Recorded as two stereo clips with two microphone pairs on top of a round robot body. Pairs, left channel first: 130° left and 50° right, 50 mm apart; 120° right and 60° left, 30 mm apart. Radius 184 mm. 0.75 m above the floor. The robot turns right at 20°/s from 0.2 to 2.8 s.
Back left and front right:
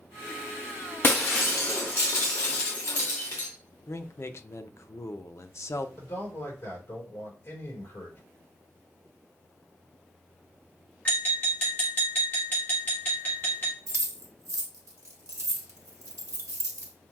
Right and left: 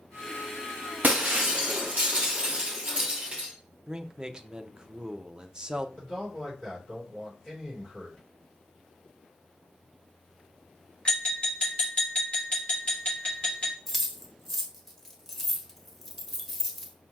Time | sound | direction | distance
1.0 | breaking glass | 85° left | 0.7 m
3.9 | a man speaking | 120° left | 0.5 m
6.0 | a man speaking | 165° left | 3 m
11.1 | tapping | 170° right | 1.2 m
13.9 | keys jangling | 35° right | 1.0 m